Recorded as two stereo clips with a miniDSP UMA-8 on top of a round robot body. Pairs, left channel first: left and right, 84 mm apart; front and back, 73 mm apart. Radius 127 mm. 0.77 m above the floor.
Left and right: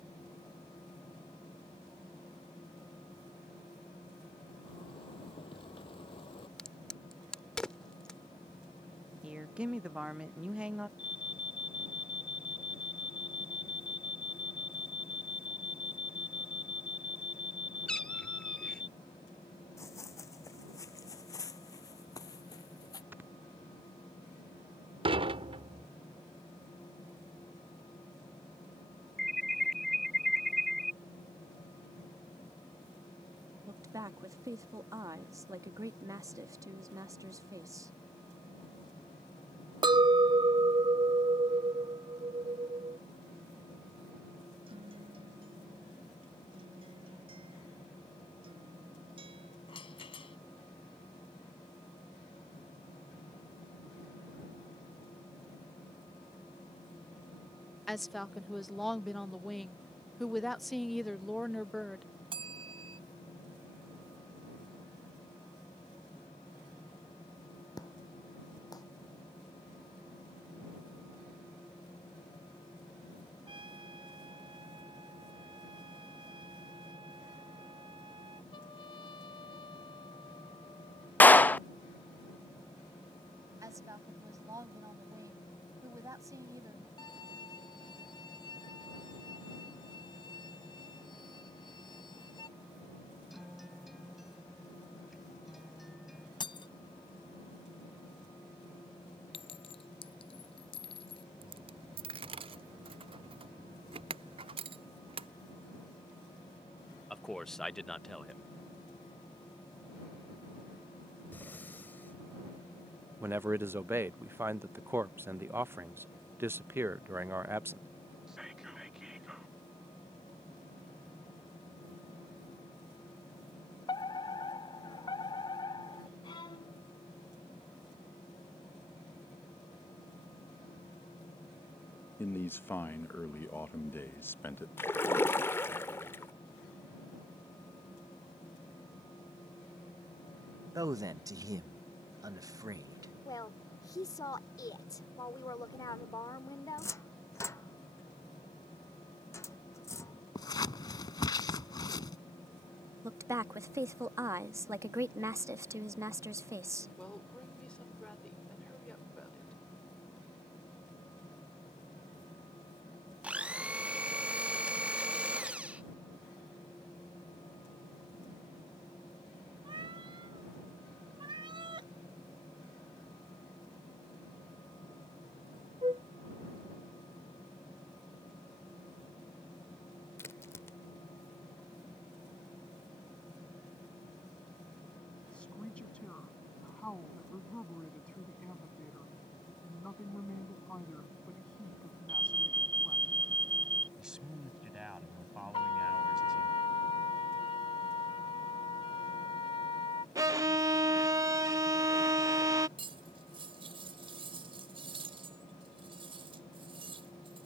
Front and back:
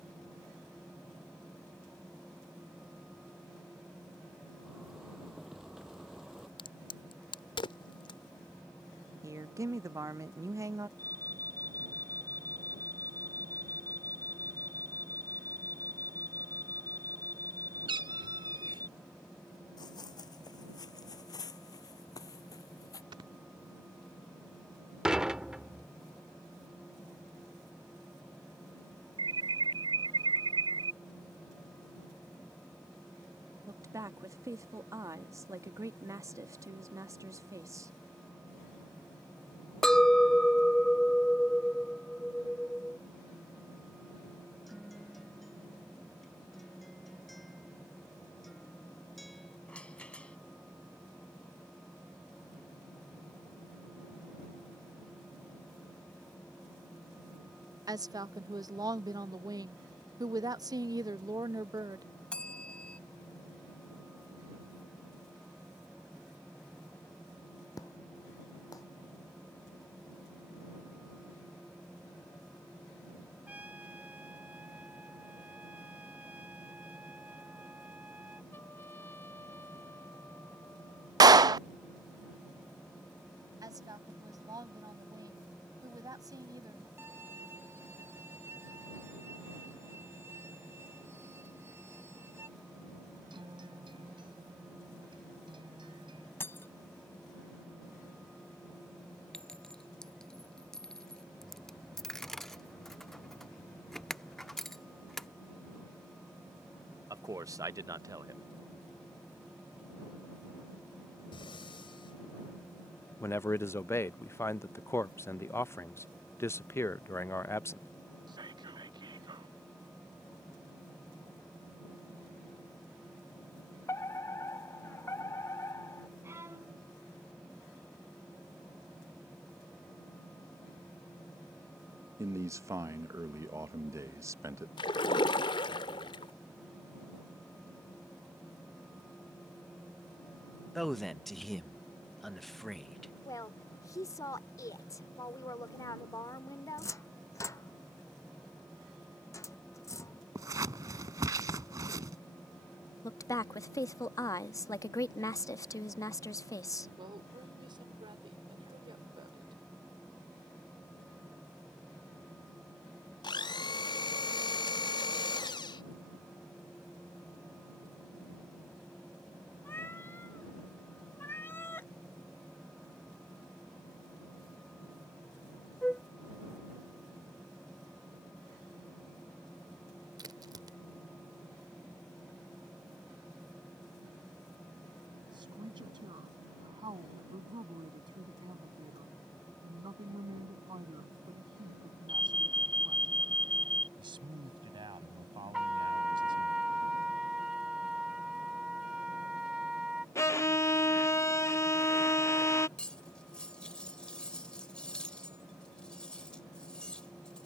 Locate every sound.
4.6 s a zipper: 95° left
6.6 s a crack: 5° left
9.2 s a woman speaking: 165° right
11.0 s an alarm: 60° left
17.9 s a cat meowing: 170° left
19.8 s running footsteps: 35° left; by 23.0 s 45° left
23.1 s snoring: 160° right
25.1 s dishes clattering: 100° right
29.2 s an alarm: 175° left
33.7 s a woman speaking: 135° right
39.8 s a clink: 80° right
44.7 s a guitar: 90° right
49.7 s a rattle: 75° left
57.9 s a woman speaking: straight behind
62.3 s a bell: 75° right
67.8 s an explosion: 45° left
73.5 s a trumpet: 110° right
78.5 s a trumpet: 65° left
81.2 s a clap: 160° left
83.6 s a woman speaking: 140° right
87.0 s a violin: 120° left
93.3 s a guitar: straight behind
96.4 s breaking glass: 60° left
99.3 s a clink: 85° left
101.4 s a dropped coin: 85° right
107.1 s a man speaking: 170° left
111.3 s breathing: 20° left
113.2 s a man speaking: 40° right
118.3 s whispering: 175° right
123.9 s a fire alarm: 55° left
126.2 s a violin: 120° left
132.2 s a man speaking: 145° left
134.8 s a splash: 25° left
140.8 s a man speaking: 85° right
143.2 s a woman speaking: 45° left
146.8 s a cupboard door: 40° left
150.3 s scissors: 130° left
153.0 s a woman speaking: 40° right
157.0 s a woman speaking: 165° left
163.2 s a blender: 15° right
169.7 s a cat meowing: 60° right
175.8 s a flute: 80° right
180.2 s a crack: 150° left
185.3 s a woman speaking: 165° left
192.1 s an alarm: 75° right
194.0 s a man speaking: 170° right
195.5 s a trumpet: 100° left
200.2 s a violin: 45° right
202.8 s cutlery clinking: 80° right